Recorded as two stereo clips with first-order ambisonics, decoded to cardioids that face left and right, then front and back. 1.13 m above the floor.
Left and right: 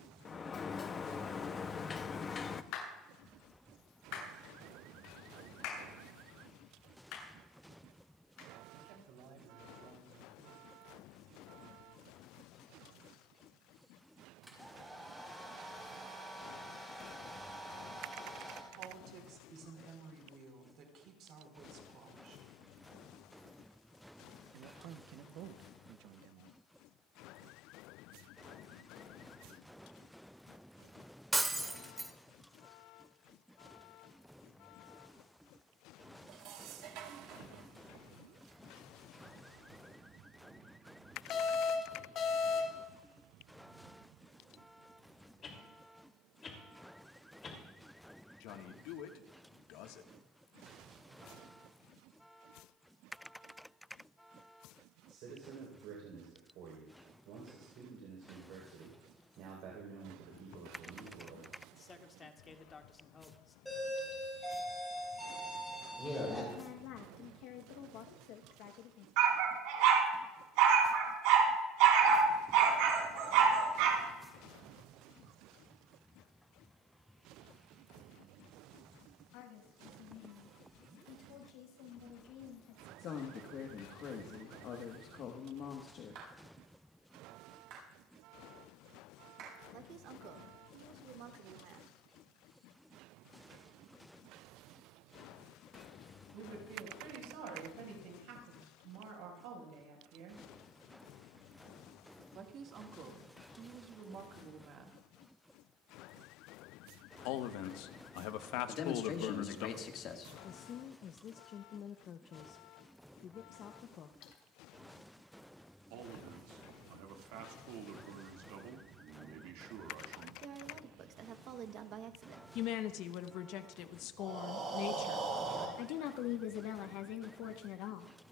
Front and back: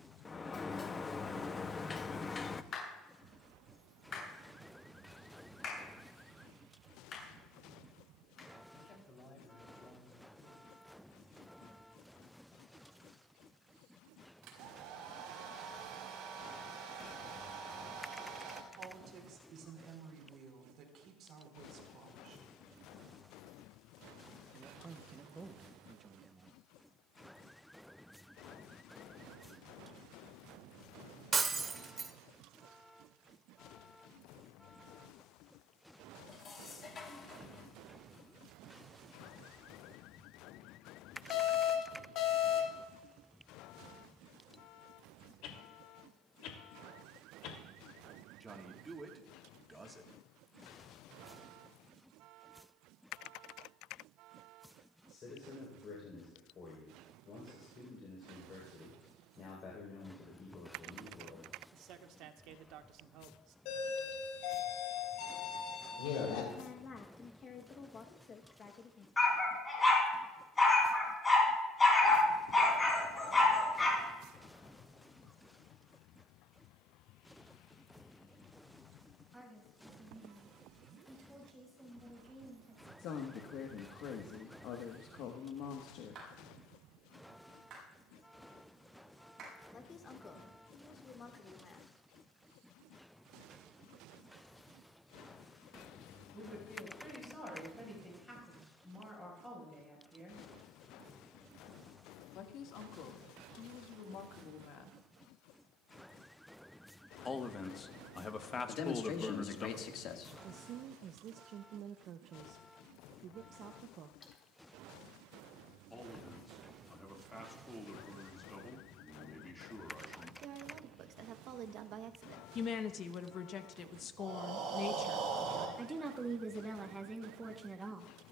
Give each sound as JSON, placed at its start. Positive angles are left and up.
{"t": 0.2, "sound": "a sliding door", "azimuth_deg": 50, "distance_m": 0.6}
{"t": 2.7, "sound": "a clap", "azimuth_deg": 60, "distance_m": 8.0}
{"t": 8.7, "sound": "a man speaking", "azimuth_deg": -65, "distance_m": 3.5}
{"t": 14.4, "sound": "a hair dryer", "azimuth_deg": -175, "distance_m": 4.0}
{"t": 18.7, "sound": "a woman speaking", "azimuth_deg": -135, "distance_m": 4.0}
{"t": 24.5, "sound": "a man speaking", "azimuth_deg": -105, "distance_m": 0.9}
{"t": 31.3, "sound": "breaking glass", "azimuth_deg": -160, "distance_m": 0.8}
{"t": 36.3, "sound": "dishes clattering", "azimuth_deg": -65, "distance_m": 1.5}
{"t": 41.3, "sound": "an alarm", "azimuth_deg": 40, "distance_m": 4.0}
{"t": 45.4, "sound": "a whoosh", "azimuth_deg": 20, "distance_m": 3.0}
{"t": 48.4, "sound": "a man speaking", "azimuth_deg": 105, "distance_m": 1.5}
{"t": 55.1, "sound": "a man speaking", "azimuth_deg": -60, "distance_m": 4.0}
{"t": 61.7, "sound": "a man speaking", "azimuth_deg": 160, "distance_m": 1.3}
{"t": 63.6, "sound": "a doorbell", "azimuth_deg": 0, "distance_m": 7.5}
{"t": 66.5, "sound": "a woman speaking", "azimuth_deg": 65, "distance_m": 1.0}
{"t": 69.2, "sound": "a dog barking", "azimuth_deg": -80, "distance_m": 4.5}
{"t": 79.3, "sound": "a woman speaking", "azimuth_deg": 90, "distance_m": 5.5}
{"t": 83.0, "sound": "a woman speaking", "azimuth_deg": 40, "distance_m": 1.3}
{"t": 86.2, "sound": "a clap", "azimuth_deg": -125, "distance_m": 7.5}
{"t": 89.7, "sound": "a woman speaking", "azimuth_deg": -65, "distance_m": 1.6}
{"t": 96.3, "sound": "a woman speaking", "azimuth_deg": -90, "distance_m": 5.0}
{"t": 102.3, "sound": "a woman speaking", "azimuth_deg": -40, "distance_m": 1.8}
{"t": 107.2, "sound": "a man speaking", "azimuth_deg": 75, "distance_m": 1.0}
{"t": 108.7, "sound": "a man speaking", "azimuth_deg": 45, "distance_m": 1.8}
{"t": 110.4, "sound": "a woman speaking", "azimuth_deg": 140, "distance_m": 0.7}
{"t": 114.2, "sound": "a splash", "azimuth_deg": 65, "distance_m": 3.0}
{"t": 115.9, "sound": "a man speaking", "azimuth_deg": -85, "distance_m": 2.0}
{"t": 120.4, "sound": "a woman speaking", "azimuth_deg": -135, "distance_m": 1.0}
{"t": 122.5, "sound": "a woman speaking", "azimuth_deg": 55, "distance_m": 0.9}
{"t": 124.2, "sound": "breathing", "azimuth_deg": -150, "distance_m": 5.5}
{"t": 125.8, "sound": "a woman speaking", "azimuth_deg": 105, "distance_m": 1.0}